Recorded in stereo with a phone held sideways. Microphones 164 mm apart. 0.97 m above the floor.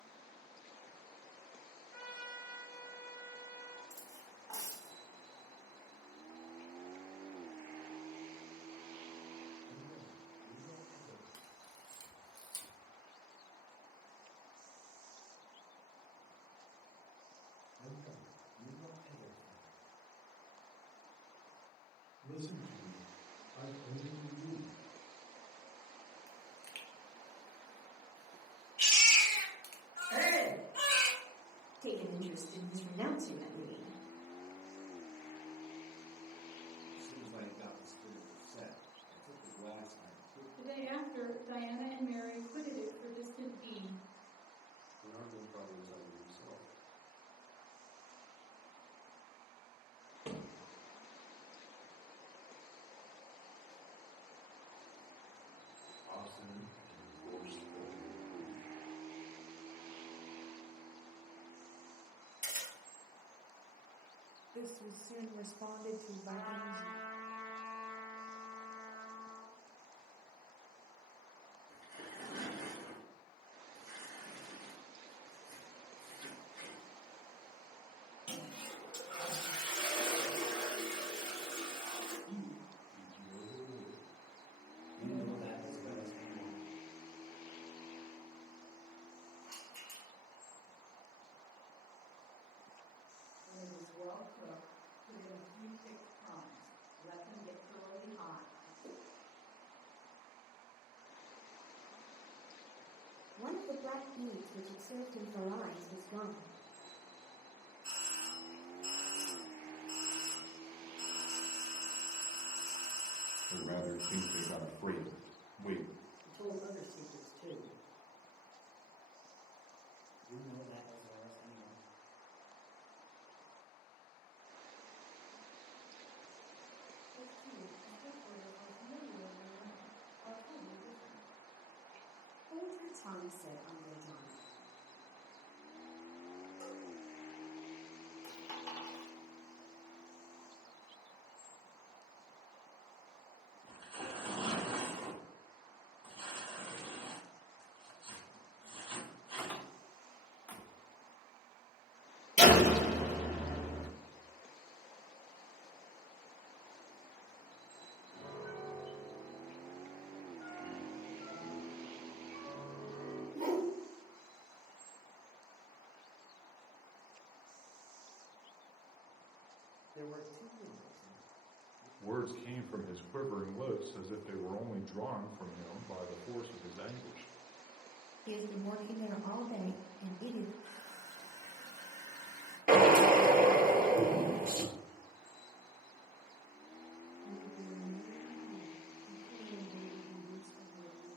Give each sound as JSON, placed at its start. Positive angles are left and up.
{"t": 1.9, "sound": "a trumpet", "side_deg": 80, "distance_m": 1.2}
{"t": 3.9, "sound": "cutlery clinking", "side_deg": 20, "distance_m": 0.5}
{"t": 9.7, "sound": "a man speaking", "side_deg": 70, "distance_m": 2.0}
{"t": 11.3, "sound": "a camera shutter", "side_deg": 25, "distance_m": 0.7}
{"t": 17.8, "sound": "a man speaking", "side_deg": 80, "distance_m": 2.0}
{"t": 22.2, "sound": "a man speaking", "side_deg": 45, "distance_m": 1.6}
{"t": 26.3, "sound": "a pop", "side_deg": 80, "distance_m": 0.7}
{"t": 28.8, "sound": "a baby crying", "side_deg": 70, "distance_m": 1.5}
{"t": 30.1, "sound": "a shout", "side_deg": -45, "distance_m": 1.6}
{"t": 31.8, "sound": "a woman speaking", "side_deg": -15, "distance_m": 1.1}
{"t": 36.9, "sound": "a man speaking", "side_deg": -40, "distance_m": 0.8}
{"t": 40.6, "sound": "a woman speaking", "side_deg": -65, "distance_m": 1.3}
{"t": 45.0, "sound": "a man speaking", "side_deg": -30, "distance_m": 1.0}
{"t": 50.2, "sound": "a thud", "side_deg": -40, "distance_m": 0.8}
{"t": 56.0, "sound": "a man speaking", "side_deg": 70, "distance_m": 1.8}
{"t": 62.4, "sound": "a camera shutter", "side_deg": 50, "distance_m": 1.2}
{"t": 64.5, "sound": "a woman speaking", "side_deg": -50, "distance_m": 0.5}
{"t": 66.3, "sound": "a trumpet", "side_deg": 20, "distance_m": 1.7}
{"t": 71.7, "sound": "tearing paper", "side_deg": 75, "distance_m": 2.0}
{"t": 78.3, "sound": "a toilet flushing", "side_deg": 30, "distance_m": 1.5}
{"t": 82.3, "sound": "a man speaking", "side_deg": -35, "distance_m": 0.7}
{"t": 85.0, "sound": "a man speaking", "side_deg": 50, "distance_m": 2.0}
{"t": 89.4, "sound": "a rattle", "side_deg": 65, "distance_m": 0.9}
{"t": 93.5, "sound": "a woman speaking", "side_deg": 20, "distance_m": 1.4}
{"t": 98.8, "sound": "a whoosh", "side_deg": -30, "distance_m": 0.6}
{"t": 103.4, "sound": "a woman speaking", "side_deg": -20, "distance_m": 0.5}
{"t": 107.8, "sound": "a doorbell", "side_deg": 65, "distance_m": 1.6}
{"t": 113.5, "sound": "a man speaking", "side_deg": 50, "distance_m": 0.7}
{"t": 116.2, "sound": "a man speaking", "side_deg": -55, "distance_m": 1.2}
{"t": 120.3, "sound": "a man speaking", "side_deg": 50, "distance_m": 1.0}
{"t": 127.1, "sound": "a woman speaking", "side_deg": 15, "distance_m": 1.0}
{"t": 132.5, "sound": "a woman speaking", "side_deg": -15, "distance_m": 0.6}
{"t": 136.6, "sound": "a bell", "side_deg": 60, "distance_m": 1.8}
{"t": 138.2, "sound": "a dropped coin", "side_deg": 20, "distance_m": 2.0}
{"t": 143.7, "sound": "tearing paper", "side_deg": -35, "distance_m": 1.0}
{"t": 149.4, "sound": "a cupboard door", "side_deg": 10, "distance_m": 0.6}
{"t": 152.4, "sound": "a door slam", "side_deg": 45, "distance_m": 1.7}
{"t": 158.1, "sound": "a piano", "side_deg": 80, "distance_m": 1.6}
{"t": 163.3, "sound": "a whoosh", "side_deg": -55, "distance_m": 1.5}
{"t": 169.9, "sound": "a man speaking", "side_deg": -20, "distance_m": 0.6}
{"t": 172.0, "sound": "a man speaking", "side_deg": 5, "distance_m": 0.5}
{"t": 178.3, "sound": "a woman speaking", "side_deg": 55, "distance_m": 0.6}
{"t": 180.6, "sound": "crushing", "side_deg": -50, "distance_m": 0.9}
{"t": 182.7, "sound": "a drill", "side_deg": -60, "distance_m": 0.7}
{"t": 187.2, "sound": "a woman speaking", "side_deg": -45, "distance_m": 0.7}